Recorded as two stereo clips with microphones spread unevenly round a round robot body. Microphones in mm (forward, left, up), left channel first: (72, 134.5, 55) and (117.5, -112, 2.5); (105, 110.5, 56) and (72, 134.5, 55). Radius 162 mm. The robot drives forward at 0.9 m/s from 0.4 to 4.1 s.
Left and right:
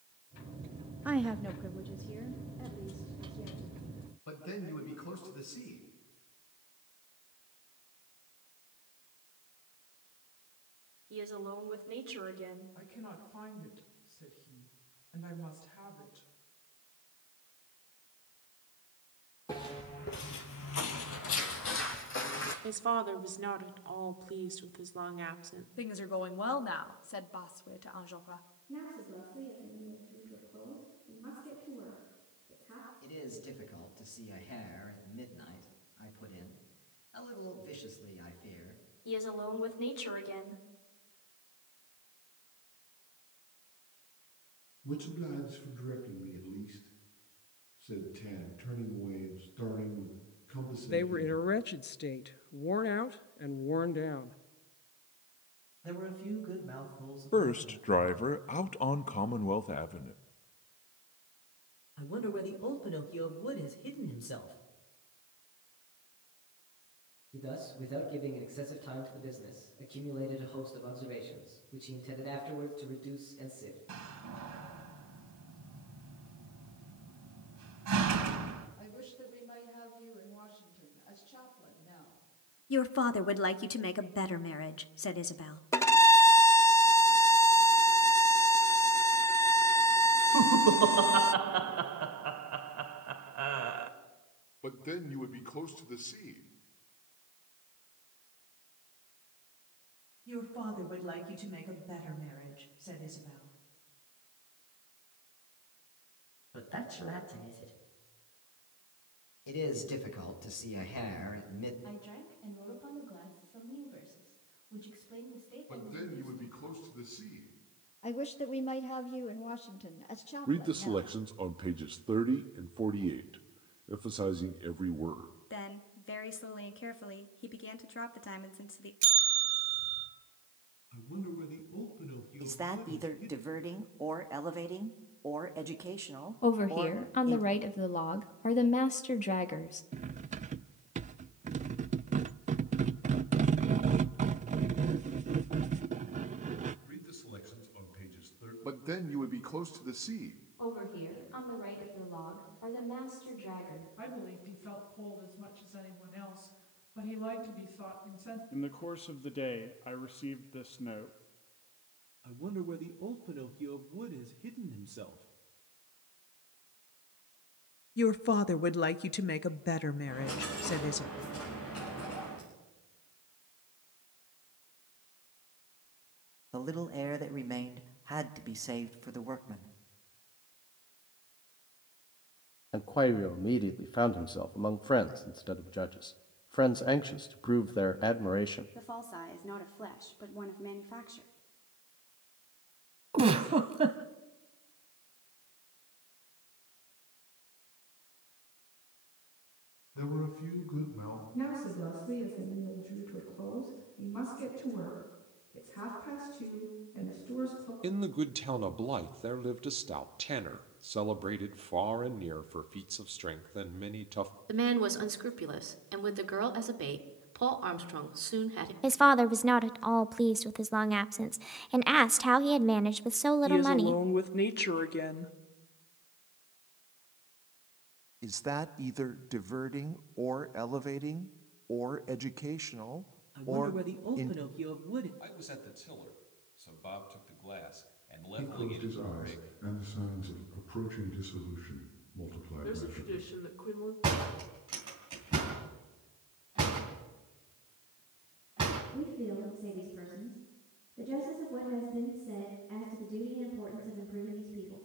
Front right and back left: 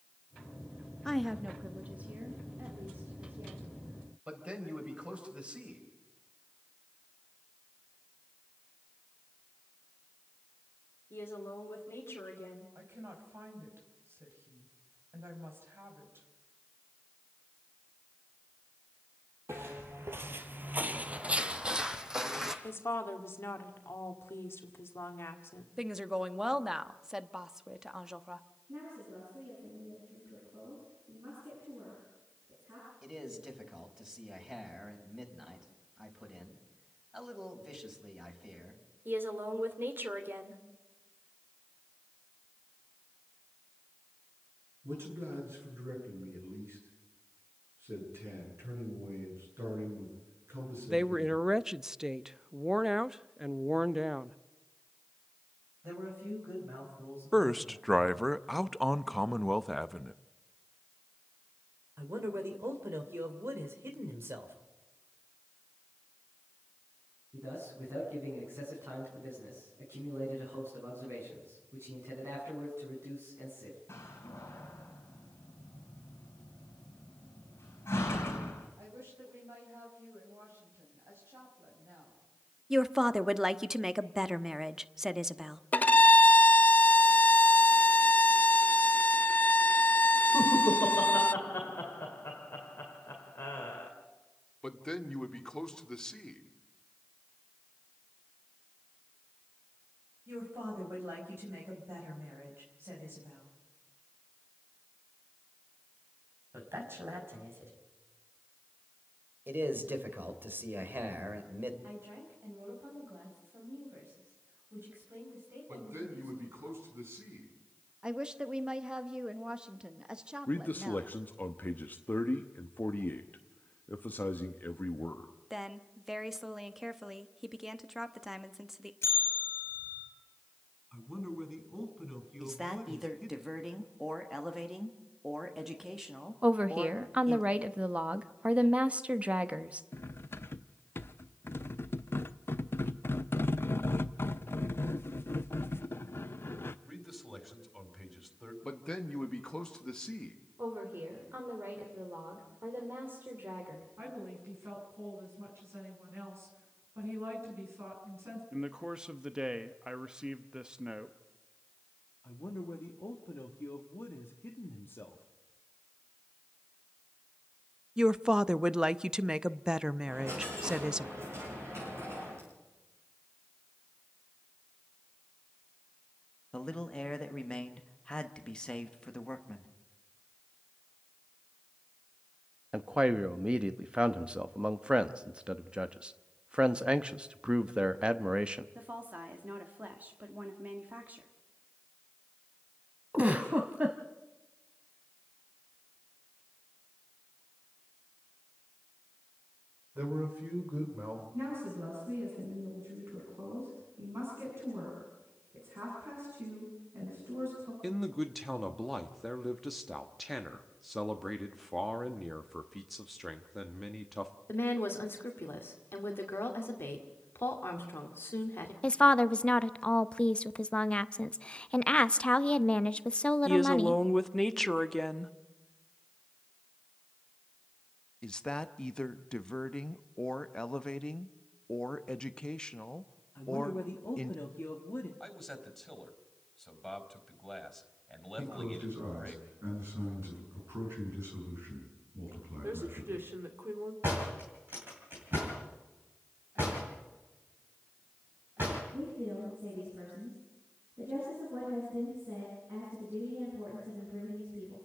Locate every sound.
1.1 s a woman speaking: 95° right, 0.5 m; by 3.7 s 175° right, 2.5 m
4.3 s a man speaking: 80° left, 4.5 m
11.1 s a woman speaking: 60° right, 2.5 m
12.8 s a woman speaking: 135° left, 4.5 m
19.5 s footsteps: 175° left, 1.4 m; by 22.5 s 65° left, 3 m
22.6 s a woman speaking: 50° right, 1.8 m
25.8 s a woman speaking: 70° left, 1.3 m
28.7 s a woman speaking: 170° right, 8.5 m
33.0 s a man speaking: 70° left, 5 m
39.0 s a woman speaking: 115° left, 2.5 m
44.8 s a man speaking: 145° left, 9.5 m
50.9 s a woman speaking: 85° left, 0.5 m
55.8 s a man speaking: 175° right, 5 m
57.3 s a man speaking: 65° left, 0.6 m
62.0 s a man speaking: 155° left, 2 m
67.3 s a man speaking: 175° left, 7.5 m
73.9 s a door slam: 75° right, 3 m
78.8 s a woman speaking: 175° left, 5 m
82.7 s a woman speaking: 65° left, 1.2 m
85.7 s a violin: 20° left, 0.8 m
90.3 s laughter: 85° right, 2.5 m
94.6 s a man speaking: 35° left, 2 m
100.3 s a woman speaking: straight behind, 5 m
106.5 s a man speaking: 135° left, 5.5 m
109.5 s a man speaking: 110° left, 2.5 m
111.8 s a woman speaking: straight behind, 4.5 m
115.7 s a man speaking: 150° left, 5.5 m
118.0 s a woman speaking: 160° left, 0.8 m
120.5 s a man speaking: 35° right, 0.9 m
125.5 s a woman speaking: 65° left, 1.4 m
129.0 s a bell: 80° right, 3.5 m
130.9 s a man speaking: 55° left, 5 m
132.4 s a woman speaking: 140° right, 1.1 m
136.4 s a woman speaking: 165° left, 0.7 m
139.9 s cutlery clinking: 25° right, 0.6 m
146.9 s a man speaking: 60° left, 5 m
148.6 s a man speaking: 90° right, 1.1 m
150.6 s a woman speaking: 125° left, 3 m
154.0 s a woman speaking: 155° left, 7.5 m
158.5 s a man speaking: 165° left, 0.6 m
162.2 s a man speaking: 55° right, 1.2 m
168.0 s a woman speaking: 105° left, 0.6 m
170.1 s a dropped coin: 150° left, 8.5 m
176.5 s a man speaking: 80° right, 1.1 m
182.7 s a man speaking: straight behind, 0.6 m
188.8 s a woman speaking: 175° right, 1.4 m
193.1 s a giggle: 155° right, 0.6 m
199.9 s a man speaking: 115° left, 3 m
201.3 s a woman speaking: 135° left, 8 m
207.8 s a man speaking: 130° right, 0.7 m
214.5 s a woman speaking: 70° right, 1.9 m
218.8 s a woman speaking: 20° right, 0.6 m
223.4 s a woman speaking: 45° left, 1.3 m
228.2 s a woman speaking: 80° right, 0.5 m
233.3 s a man speaking: 80° right, 1.3 m
235.2 s a man speaking: 45° left, 4 m
238.4 s a man speaking: 160° left, 8.5 m
242.6 s a woman speaking: 145° left, 2.5 m
244.0 s a door slam: 155° right, 2.5 m
248.9 s a woman speaking: 170° right, 7.5 m